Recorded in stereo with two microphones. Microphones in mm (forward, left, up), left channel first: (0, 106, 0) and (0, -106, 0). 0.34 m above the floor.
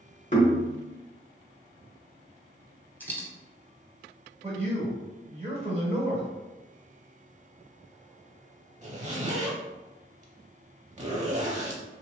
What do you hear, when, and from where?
0.3 s knocking: 35° left (ahead or behind), 1.1 m
3.0 s a dropped coin: 10° left (ahead or behind), 0.8 m
4.4 s a man speaking: 30° right (ahead or behind), 1.1 m
8.8 s a zipper: 35° right (ahead or behind), 0.6 m